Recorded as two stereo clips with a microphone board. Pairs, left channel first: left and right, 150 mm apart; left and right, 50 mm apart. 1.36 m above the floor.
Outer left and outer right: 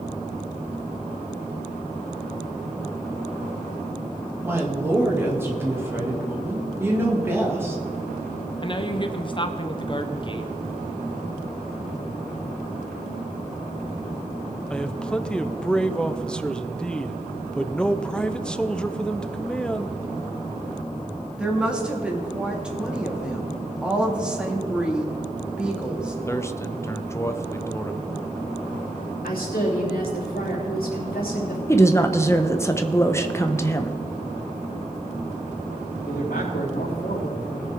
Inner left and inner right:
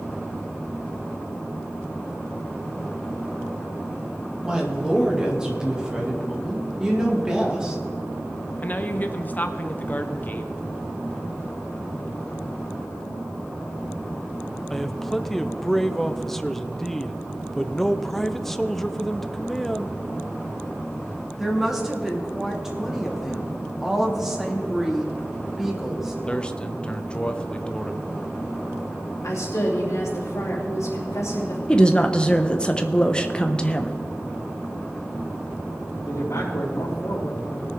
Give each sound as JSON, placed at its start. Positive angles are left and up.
{"t": 4.4, "sound": "a woman speaking", "side_deg": -15, "distance_m": 2.0}
{"t": 8.6, "sound": "a woman speaking", "side_deg": 35, "distance_m": 0.6}
{"t": 14.7, "sound": "a man speaking", "side_deg": 5, "distance_m": 0.6}
{"t": 21.4, "sound": "a woman speaking", "side_deg": -5, "distance_m": 2.0}
{"t": 26.3, "sound": "a man speaking", "side_deg": 20, "distance_m": 0.7}
{"t": 29.2, "sound": "a woman speaking", "side_deg": 80, "distance_m": 3.0}
{"t": 31.7, "sound": "a woman speaking", "side_deg": 20, "distance_m": 0.8}
{"t": 36.0, "sound": "a man speaking", "side_deg": 85, "distance_m": 3.0}